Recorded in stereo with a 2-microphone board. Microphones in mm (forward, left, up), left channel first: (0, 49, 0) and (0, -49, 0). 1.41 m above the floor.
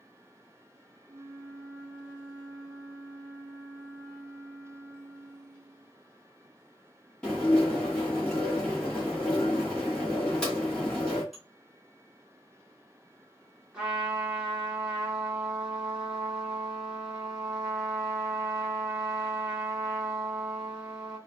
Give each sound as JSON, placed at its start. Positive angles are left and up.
{"t": 1.1, "sound": "a flute", "side_deg": -40, "distance_m": 1.8}
{"t": 7.2, "sound": "dishes clattering", "side_deg": 10, "distance_m": 2.0}
{"t": 11.3, "sound": "dishes clattering", "side_deg": 0, "distance_m": 1.8}
{"t": 13.7, "sound": "a trumpet", "side_deg": -10, "distance_m": 1.7}